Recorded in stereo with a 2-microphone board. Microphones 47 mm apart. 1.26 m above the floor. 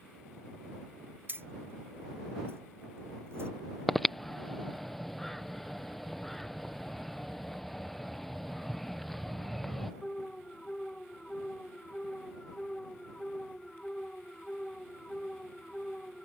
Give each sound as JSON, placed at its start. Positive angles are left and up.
{"t": 1.3, "sound": "keys jangling", "side_deg": -40}
{"t": 3.9, "sound": "breathing", "side_deg": 5}
{"t": 10.0, "sound": "an alarm", "side_deg": 15}